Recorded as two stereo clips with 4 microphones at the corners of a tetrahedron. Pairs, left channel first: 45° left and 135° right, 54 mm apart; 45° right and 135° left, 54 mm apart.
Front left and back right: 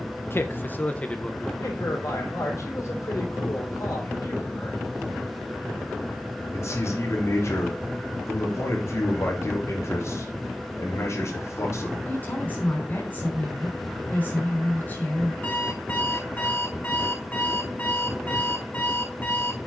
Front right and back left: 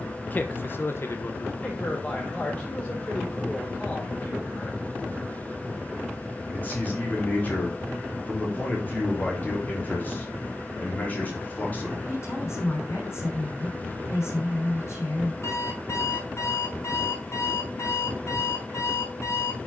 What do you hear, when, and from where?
0.2 s a man speaking: 10° left, 1.2 m; by 1.5 s 35° right, 1.1 m
1.6 s a man speaking: 20° left, 4 m
6.5 s a man speaking: 15° left, 3.5 m
12.1 s a woman speaking: 15° right, 5.5 m
15.4 s an alarm clock: 10° right, 4.5 m